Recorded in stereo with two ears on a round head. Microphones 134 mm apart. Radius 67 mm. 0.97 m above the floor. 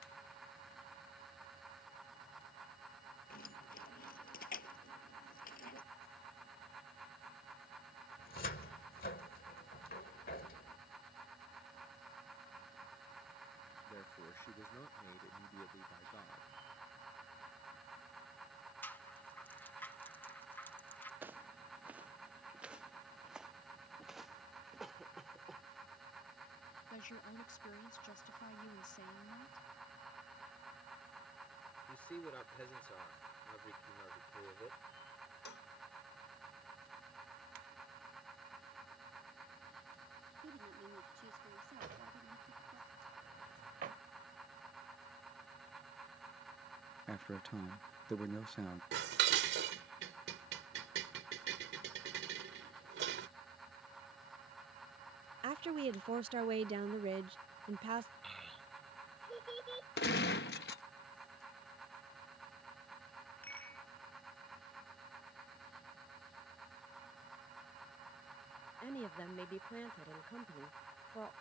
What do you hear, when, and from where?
3.3 s keys jangling: 70° left (ahead or behind); by 5.8 s 65° left (ahead or behind)
8.2 s a cupboard door: 70° left (ahead or behind)
13.9 s a man speaking: 15° left (ahead or behind)
18.8 s a rattle: 15° left (ahead or behind)
21.2 s footsteps: 15° right (ahead or behind); by 24.9 s centre (ahead or behind)
24.8 s a cough: centre (ahead or behind)
26.9 s a woman speaking: 55° left (ahead or behind)
31.9 s a man speaking: 10° left (ahead or behind)
35.5 s a cowbell: 90° left
40.4 s a woman speaking: 45° right (ahead or behind)
41.8 s a drawer: 60° right (ahead or behind)
47.1 s a man speaking: centre (ahead or behind)
48.9 s dishes clattering: 80° right
55.4 s a woman speaking: 35° right (ahead or behind)
58.2 s a child speaking: centre (ahead or behind)
60.0 s a gunshot: 75° left (ahead or behind)
63.4 s a rattle: 10° left (ahead or behind)
68.8 s a woman speaking: 10° left (ahead or behind)